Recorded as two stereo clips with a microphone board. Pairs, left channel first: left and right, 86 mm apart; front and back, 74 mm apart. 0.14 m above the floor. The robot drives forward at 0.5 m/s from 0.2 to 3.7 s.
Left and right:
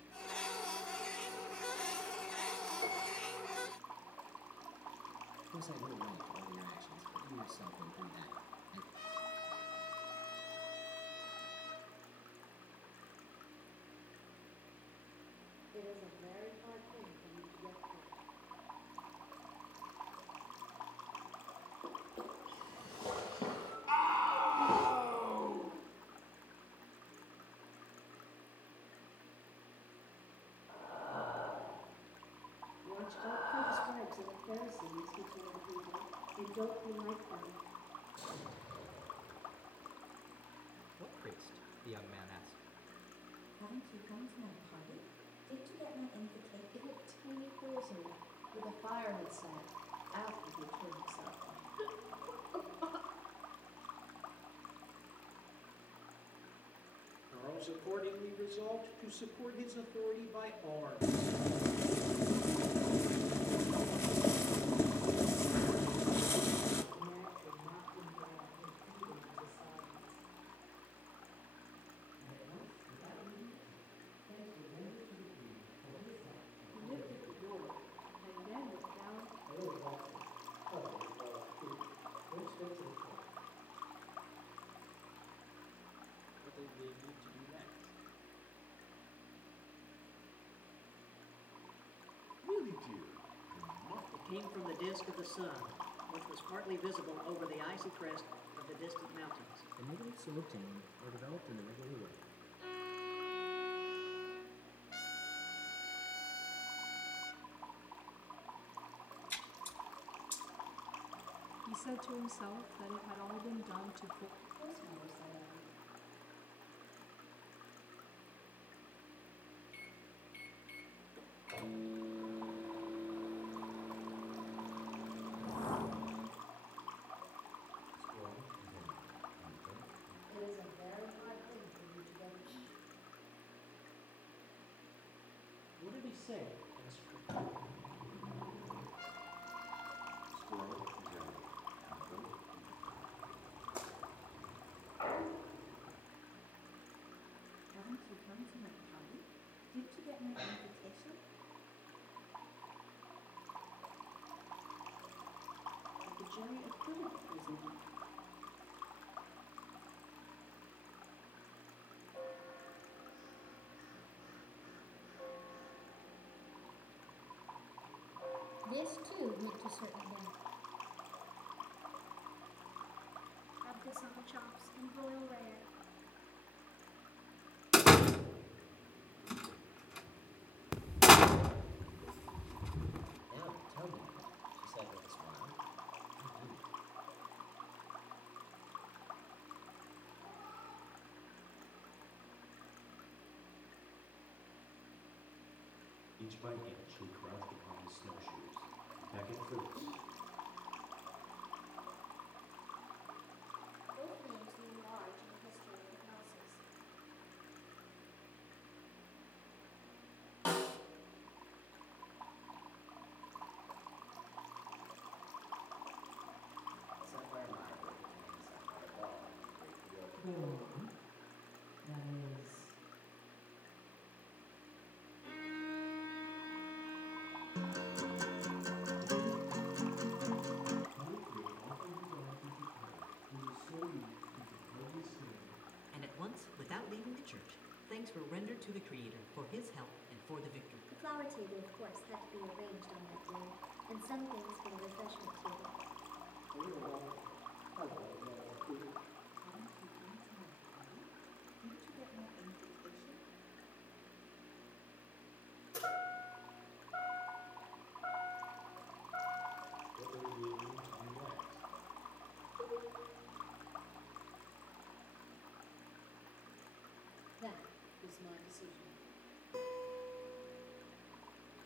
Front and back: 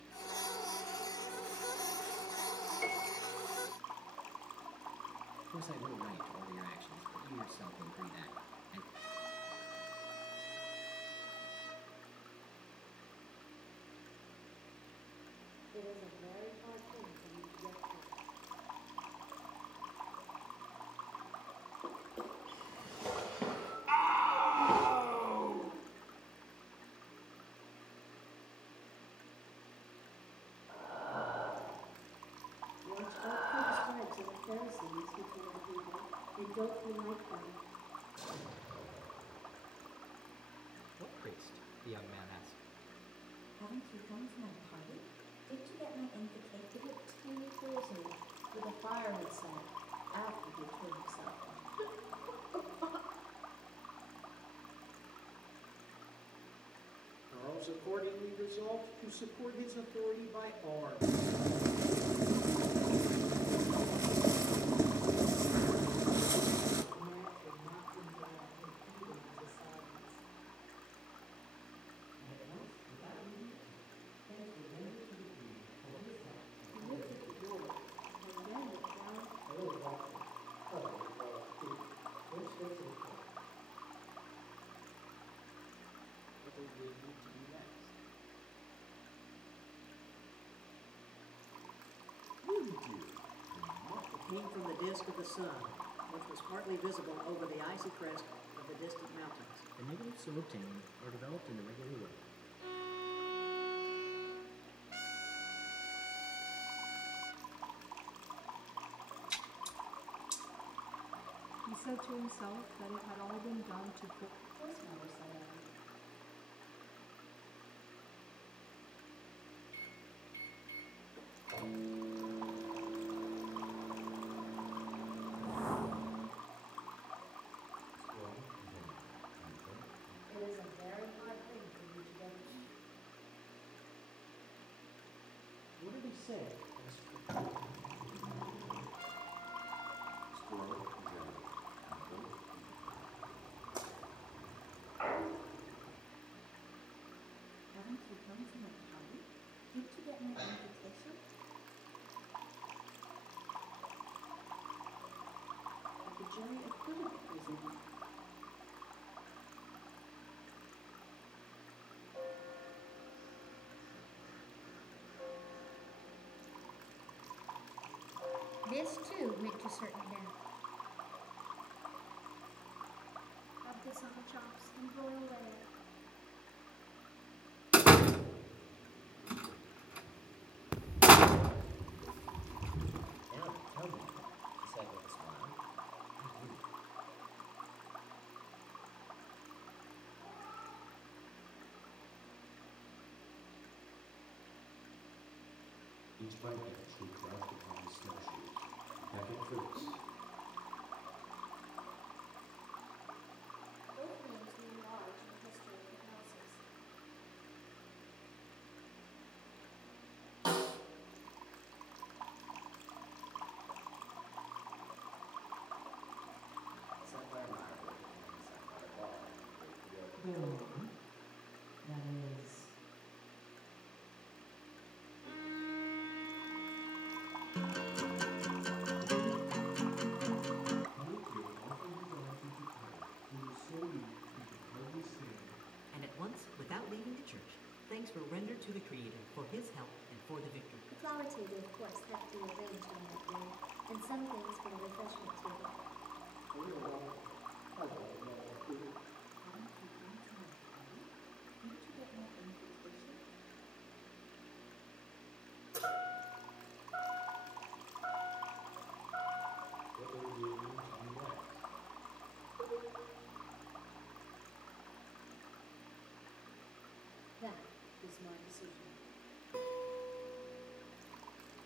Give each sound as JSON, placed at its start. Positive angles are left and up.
{"t": 2.8, "sound": "a piano", "azimuth_deg": -100, "distance_m": 1.6}
{"t": 5.5, "sound": "a man speaking", "azimuth_deg": -110, "distance_m": 1.8}
{"t": 8.9, "sound": "a trumpet", "azimuth_deg": 90, "distance_m": 9.0}
{"t": 15.7, "sound": "a woman speaking", "azimuth_deg": -155, "distance_m": 2.5}
{"t": 21.8, "sound": "a drawer", "azimuth_deg": 80, "distance_m": 9.0}
{"t": 23.9, "sound": "a scream", "azimuth_deg": 115, "distance_m": 3.0}
{"t": 30.7, "sound": "breathing", "azimuth_deg": 100, "distance_m": 2.0}
{"t": 32.8, "sound": "a woman speaking", "azimuth_deg": 130, "distance_m": 3.0}
{"t": 38.2, "sound": "an explosion", "azimuth_deg": 100, "distance_m": 1.9}
{"t": 41.0, "sound": "a man speaking", "azimuth_deg": -140, "distance_m": 1.1}
{"t": 43.6, "sound": "a woman speaking", "azimuth_deg": 100, "distance_m": 5.5}
{"t": 46.7, "sound": "a woman speaking", "azimuth_deg": 155, "distance_m": 3.5}
{"t": 51.8, "sound": "laughter", "azimuth_deg": 180, "distance_m": 3.0}
{"t": 57.3, "sound": "a man speaking", "azimuth_deg": 140, "distance_m": 2.5}
{"t": 61.0, "sound": "boiling", "azimuth_deg": 145, "distance_m": 0.9}
{"t": 66.9, "sound": "a woman speaking", "azimuth_deg": 130, "distance_m": 7.5}
{"t": 72.2, "sound": "a man speaking", "azimuth_deg": 95, "distance_m": 6.0}
{"t": 76.7, "sound": "a woman speaking", "azimuth_deg": 175, "distance_m": 6.0}
{"t": 79.5, "sound": "a man speaking", "azimuth_deg": 115, "distance_m": 7.5}
{"t": 86.4, "sound": "a man speaking", "azimuth_deg": -165, "distance_m": 1.7}
{"t": 92.4, "sound": "a man speaking", "azimuth_deg": 160, "distance_m": 1.3}
{"t": 94.1, "sound": "a man speaking", "azimuth_deg": 160, "distance_m": 1.9}
{"t": 99.8, "sound": "a man speaking", "azimuth_deg": -90, "distance_m": 2.0}
{"t": 102.6, "sound": "a violin", "azimuth_deg": 180, "distance_m": 3.5}
{"t": 104.9, "sound": "a trumpet", "azimuth_deg": 135, "distance_m": 0.6}
{"t": 109.3, "sound": "a splash", "azimuth_deg": 115, "distance_m": 1.3}
{"t": 111.7, "sound": "a woman speaking", "azimuth_deg": 5, "distance_m": 1.1}
{"t": 114.4, "sound": "a woman speaking", "azimuth_deg": 95, "distance_m": 6.5}
{"t": 119.7, "sound": "a microwave", "azimuth_deg": -150, "distance_m": 1.6}
{"t": 125.3, "sound": "a whoosh", "azimuth_deg": 85, "distance_m": 3.0}
{"t": 128.0, "sound": "a man speaking", "azimuth_deg": -140, "distance_m": 3.0}
{"t": 130.3, "sound": "a woman speaking", "azimuth_deg": 105, "distance_m": 9.0}
{"t": 132.4, "sound": "whispering", "azimuth_deg": -170, "distance_m": 1.1}
{"t": 135.8, "sound": "a man speaking", "azimuth_deg": 175, "distance_m": 4.0}
{"t": 137.3, "sound": "a sliding door", "azimuth_deg": 90, "distance_m": 4.0}
{"t": 139.0, "sound": "a trumpet", "azimuth_deg": 130, "distance_m": 8.5}
{"t": 140.3, "sound": "a man speaking", "azimuth_deg": 170, "distance_m": 6.5}
{"t": 142.8, "sound": "a splash", "azimuth_deg": -165, "distance_m": 2.5}
{"t": 145.0, "sound": "a clunk", "azimuth_deg": 80, "distance_m": 1.3}
{"t": 147.7, "sound": "a woman speaking", "azimuth_deg": 155, "distance_m": 2.5}
{"t": 150.3, "sound": "breathing", "azimuth_deg": -175, "distance_m": 4.5}
{"t": 156.0, "sound": "a woman speaking", "azimuth_deg": 135, "distance_m": 3.0}
{"t": 162.1, "sound": "a bell", "azimuth_deg": 130, "distance_m": 5.5}
{"t": 168.7, "sound": "a woman speaking", "azimuth_deg": -100, "distance_m": 2.5}
{"t": 173.6, "sound": "a woman speaking", "azimuth_deg": -175, "distance_m": 2.5}
{"t": 177.7, "sound": "a door slam", "azimuth_deg": -170, "distance_m": 0.8}
{"t": 183.3, "sound": "a man speaking", "azimuth_deg": -130, "distance_m": 2.5}
{"t": 190.2, "sound": "a cat meowing", "azimuth_deg": 80, "distance_m": 7.5}
{"t": 196.2, "sound": "a man speaking", "azimuth_deg": -170, "distance_m": 6.0}
{"t": 199.7, "sound": "whispering", "azimuth_deg": 75, "distance_m": 1.6}
{"t": 204.0, "sound": "a woman speaking", "azimuth_deg": 150, "distance_m": 6.0}
{"t": 210.4, "sound": "a snare drum", "azimuth_deg": 155, "distance_m": 2.5}
{"t": 217.0, "sound": "a man speaking", "azimuth_deg": 135, "distance_m": 6.5}
{"t": 220.2, "sound": "a woman speaking", "azimuth_deg": 85, "distance_m": 3.5}
{"t": 225.2, "sound": "a violin", "azimuth_deg": 150, "distance_m": 3.5}
{"t": 227.6, "sound": "a guitar", "azimuth_deg": -75, "distance_m": 0.5}
{"t": 231.0, "sound": "a man speaking", "azimuth_deg": 85, "distance_m": 8.0}
{"t": 235.9, "sound": "a man speaking", "azimuth_deg": 150, "distance_m": 1.5}
{"t": 240.9, "sound": "a woman speaking", "azimuth_deg": -160, "distance_m": 2.0}
{"t": 246.5, "sound": "a man speaking", "azimuth_deg": 155, "distance_m": 7.5}
{"t": 249.4, "sound": "a woman speaking", "azimuth_deg": -170, "distance_m": 4.0}
{"t": 255.7, "sound": "a chime", "azimuth_deg": 130, "distance_m": 9.0}
{"t": 260.0, "sound": "a man speaking", "azimuth_deg": 125, "distance_m": 4.5}
{"t": 262.6, "sound": "a cowbell", "azimuth_deg": 165, "distance_m": 7.0}
{"t": 267.4, "sound": "a woman speaking", "azimuth_deg": 140, "distance_m": 2.5}
{"t": 269.5, "sound": "a guitar", "azimuth_deg": -120, "distance_m": 1.8}